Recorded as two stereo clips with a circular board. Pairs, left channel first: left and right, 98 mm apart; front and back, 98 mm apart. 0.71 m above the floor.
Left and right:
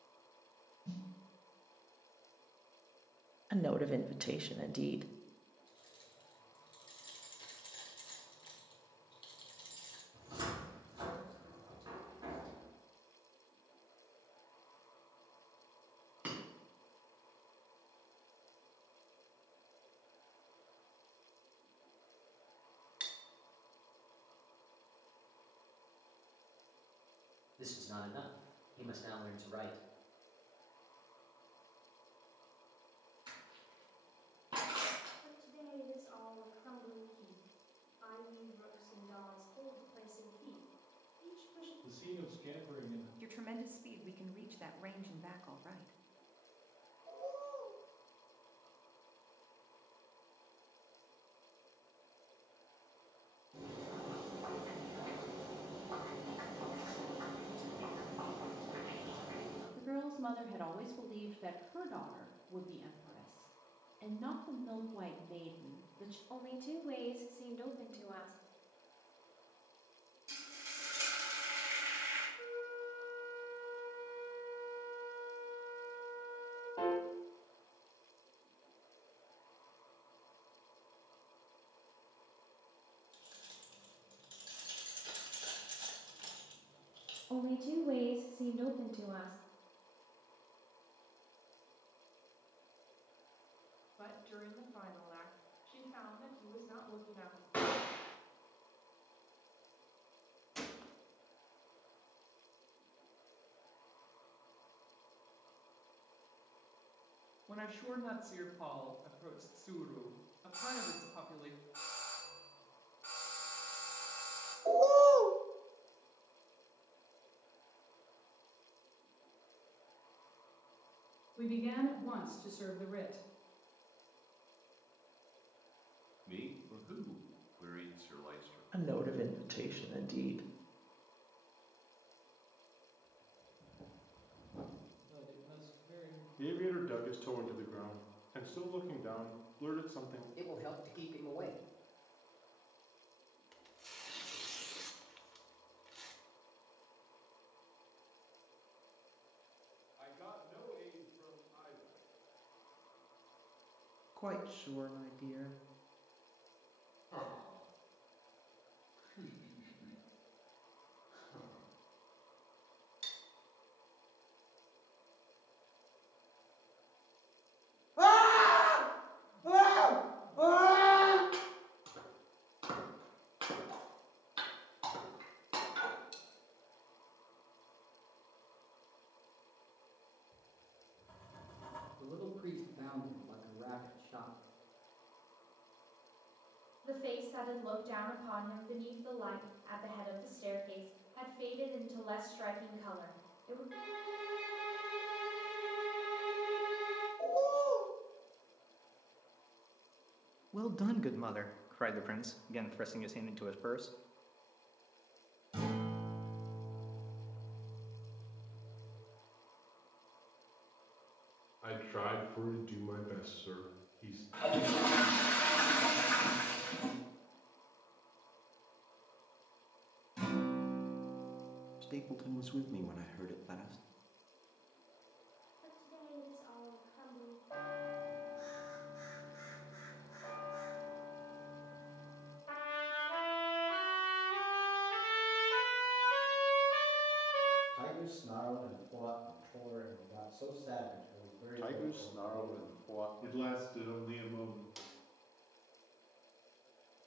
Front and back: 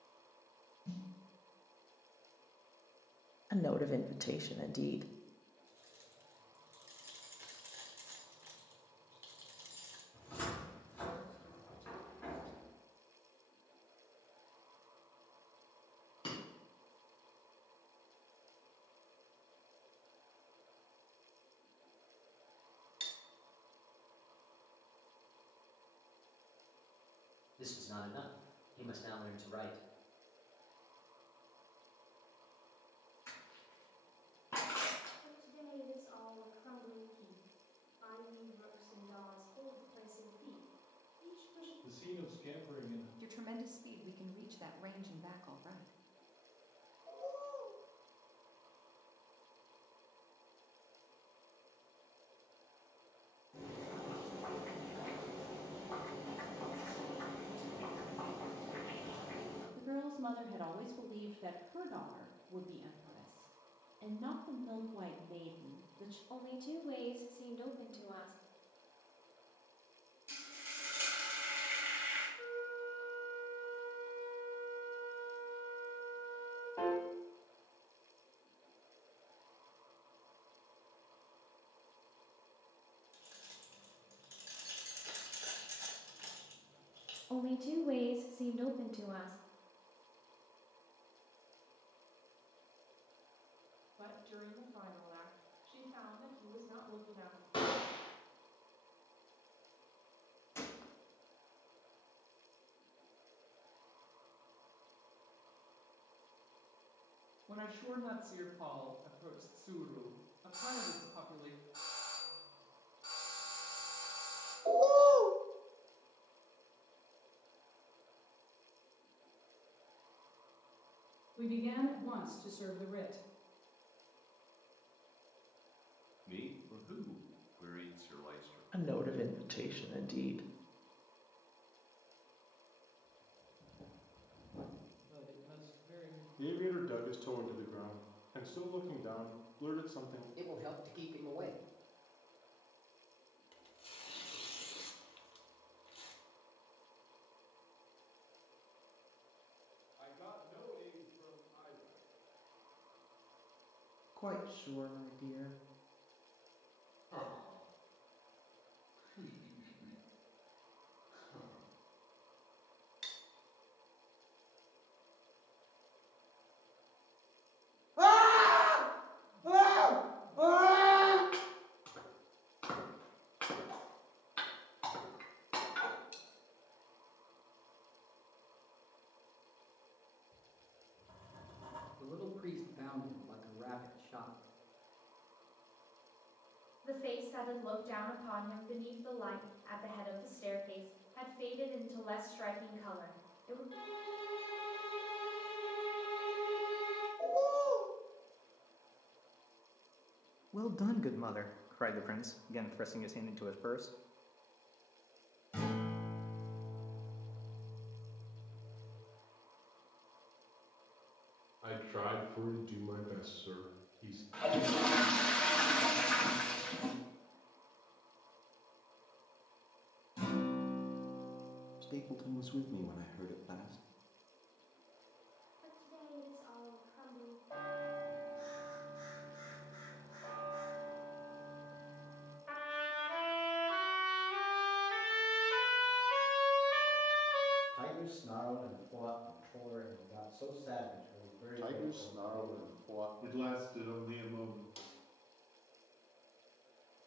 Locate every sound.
0.8 s a snare drum: 60° right, 3.5 m
3.5 s a woman speaking: 15° right, 0.5 m
5.7 s keys jangling: 120° left, 1.2 m
10.1 s a cupboard door: 65° right, 2.5 m
16.2 s breaking glass: 20° right, 3.5 m
23.0 s cutlery clinking: 165° right, 0.9 m
27.6 s a man speaking: 40° right, 3 m
33.3 s crushing: 60° right, 2.5 m
35.2 s a woman speaking: 5° left, 3 m
41.8 s a man speaking: 50° right, 3.5 m
43.2 s a woman speaking: 155° right, 0.8 m
47.1 s a bird: 65° right, 1.7 m
53.5 s boiling: 55° right, 3 m
59.8 s a woman speaking: 165° right, 1.0 m
66.3 s a woman speaking: 25° left, 1.3 m
70.3 s frying: 125° right, 1.4 m
72.4 s a flute: 50° left, 2.5 m
76.8 s a piano: 60° left, 1.3 m
83.1 s keys jangling: 120° right, 1.4 m
87.3 s a woman speaking: 95° right, 0.8 m
94.0 s a woman speaking: 160° left, 1.9 m
97.5 s a gunshot: 20° left, 1.0 m
100.5 s a gunshot: 5° left, 0.6 m
107.5 s a woman speaking: 175° left, 1.3 m
110.5 s a doorbell: 25° left, 2.5 m
114.7 s a bird: 145° right, 0.6 m
121.4 s a woman speaking: 20° left, 3 m
126.3 s a man speaking: 35° right, 1.1 m
128.7 s a woman speaking: 60° right, 0.8 m
133.1 s breathing: straight ahead, 2 m
135.0 s a woman speaking: 110° right, 1.6 m
136.4 s a man speaking: 25° left, 1.1 m
140.4 s a man speaking: 145° left, 2.0 m
143.5 s tearing paper: 5° left, 0.8 m
150.0 s a man speaking: 15° right, 3.5 m
154.2 s a woman speaking: 10° right, 0.8 m
157.1 s laughter: 45° left, 1.9 m
163.0 s cutlery clinking: 90° right, 1.5 m
168.0 s a scream: 135° left, 1.3 m
171.3 s chopping: 75° right, 2.5 m
176.1 s a dropped coin: 110° left, 1.4 m
180.3 s writing: 155° left, 1.6 m
182.0 s a man speaking: 100° right, 1.9 m
186.8 s a woman speaking: 65° right, 2.5 m
193.7 s a violin: 5° right, 1.6 m
197.2 s a bird: 105° left, 1.8 m
200.5 s a man speaking: 10° left, 0.5 m
205.5 s a guitar: 70° right, 2 m
211.6 s a man speaking: 160° left, 1.8 m
214.3 s a toilet flushing: 65° left, 0.8 m
220.2 s a guitar: 10° left, 3.5 m
221.8 s a man speaking: 10° left, 0.8 m
225.6 s a woman speaking: 70° left, 3 m
227.5 s a bell: 40° left, 3.5 m
232.5 s a trumpet: 95° left, 2.5 m
237.7 s a man speaking: 70° right, 2.5 m
241.6 s a man speaking: 155° left, 1.1 m
243.2 s a man speaking: 140° left, 1.4 m
244.8 s a snare drum: straight ahead, 0.9 m